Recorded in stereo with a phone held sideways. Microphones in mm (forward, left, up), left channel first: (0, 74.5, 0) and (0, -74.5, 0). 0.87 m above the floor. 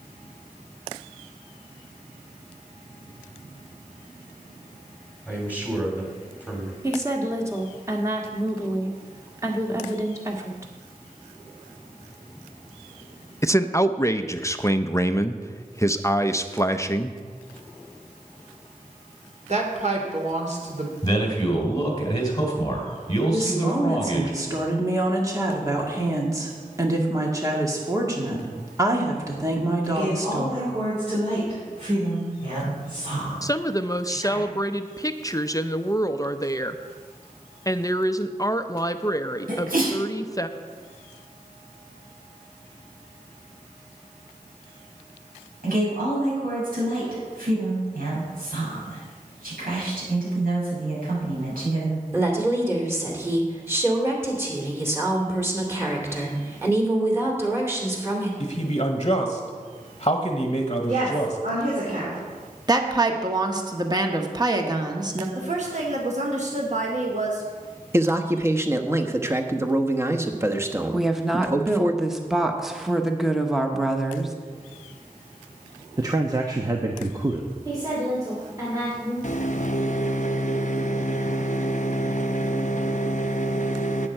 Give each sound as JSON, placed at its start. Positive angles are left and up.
{"t": 5.2, "sound": "a man speaking", "side_deg": -10, "distance_m": 3.0}
{"t": 6.8, "sound": "a woman speaking", "side_deg": -20, "distance_m": 1.7}
{"t": 13.4, "sound": "a man speaking", "side_deg": 20, "distance_m": 0.5}
{"t": 19.5, "sound": "a woman speaking", "side_deg": -50, "distance_m": 2.5}
{"t": 21.0, "sound": "a man speaking", "side_deg": 25, "distance_m": 3.0}
{"t": 23.3, "sound": "a woman speaking", "side_deg": -20, "distance_m": 2.0}
{"t": 29.9, "sound": "a woman speaking", "side_deg": -55, "distance_m": 3.5}
{"t": 33.4, "sound": "a woman speaking", "side_deg": 25, "distance_m": 0.5}
{"t": 39.5, "sound": "a sneeze", "side_deg": -75, "distance_m": 5.0}
{"t": 45.6, "sound": "a woman speaking", "side_deg": -75, "distance_m": 6.5}
{"t": 52.1, "sound": "a woman speaking", "side_deg": -15, "distance_m": 2.5}
{"t": 58.4, "sound": "a man speaking", "side_deg": 35, "distance_m": 1.2}
{"t": 60.9, "sound": "a woman speaking", "side_deg": -55, "distance_m": 3.5}
{"t": 62.7, "sound": "a woman speaking", "side_deg": -30, "distance_m": 1.2}
{"t": 65.3, "sound": "a woman speaking", "side_deg": -50, "distance_m": 1.4}
{"t": 67.9, "sound": "a man speaking", "side_deg": -20, "distance_m": 1.0}
{"t": 70.9, "sound": "a woman speaking", "side_deg": 0, "distance_m": 1.1}
{"t": 76.0, "sound": "a man speaking", "side_deg": -25, "distance_m": 0.8}
{"t": 77.7, "sound": "a woman speaking", "side_deg": -25, "distance_m": 2.5}
{"t": 79.2, "sound": "a microwave", "side_deg": 55, "distance_m": 0.6}